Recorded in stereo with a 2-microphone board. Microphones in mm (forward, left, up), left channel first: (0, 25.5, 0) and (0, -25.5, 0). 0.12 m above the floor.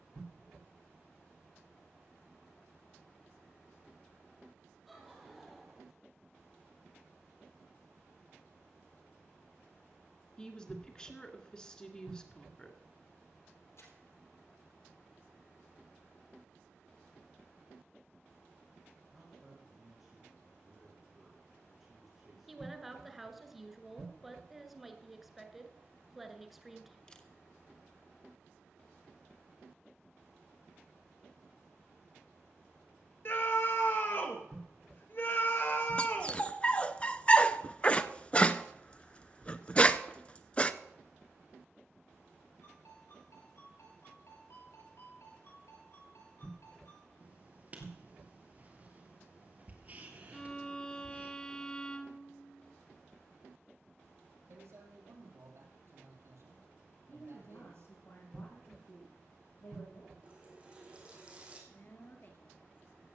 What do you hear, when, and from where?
4.9 s laughter: centre (ahead or behind), 5 m; by 6.0 s 5° right (ahead or behind), 3.5 m
10.4 s a woman speaking: 15° left (ahead or behind), 1.7 m
13.8 s crumpling: 65° left (ahead or behind), 3.5 m
19.1 s a man speaking: 5° right (ahead or behind), 4.5 m
22.5 s a woman speaking: 5° right (ahead or behind), 1.6 m
27.1 s a camera shutter: 20° left (ahead or behind), 1.4 m
33.2 s a scream: 45° left (ahead or behind), 2.5 m
36.0 s a dog barking: 25° left (ahead or behind), 0.6 m
42.6 s a ringtone: 75° left (ahead or behind), 9 m
47.2 s writing: 35° right (ahead or behind), 2.5 m
50.3 s a violin: 15° left (ahead or behind), 0.7 m
54.5 s a man speaking: 65° right (ahead or behind), 4 m
57.1 s a woman speaking: 55° left (ahead or behind), 7.5 m
60.2 s a running tap: 25° right (ahead or behind), 4 m
61.7 s a woman speaking: 45° left (ahead or behind), 1.6 m